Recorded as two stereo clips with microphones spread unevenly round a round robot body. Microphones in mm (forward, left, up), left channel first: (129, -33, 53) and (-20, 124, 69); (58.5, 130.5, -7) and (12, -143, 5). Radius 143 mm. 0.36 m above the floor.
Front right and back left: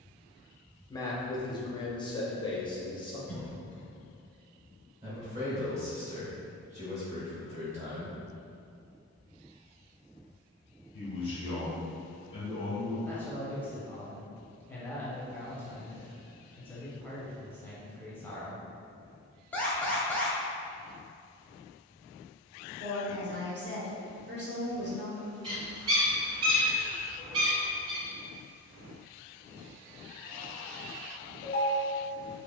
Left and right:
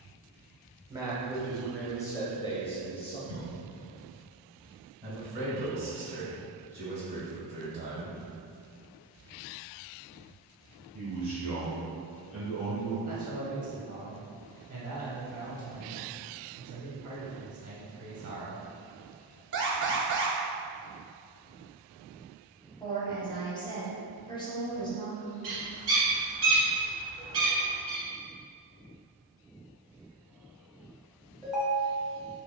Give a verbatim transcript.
Matt, with his grim, set face and sullen. I'm afraid, little sister, she whispered for the third time. He was young and ugly. That's what we used to call him. And that underground jungle. Until he parted from sight with great sorrow. For, as I have said, her soul was gone.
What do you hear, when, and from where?
0.9 s a man speaking: 45° right, 0.8 m; by 3.2 s 20° left, 1.5 m
3.3 s a cough: 25° left, 1.0 m
5.0 s a man speaking: 175° right, 1.8 m
10.9 s a man speaking: 15° right, 1.2 m
13.1 s a man speaking: 105° right, 0.8 m
19.5 s an alarm: 120° right, 0.8 m
22.8 s a woman speaking: 150° left, 1.3 m
25.4 s a bird: 155° right, 1.7 m
31.4 s a ringtone: 10° right, 1.2 m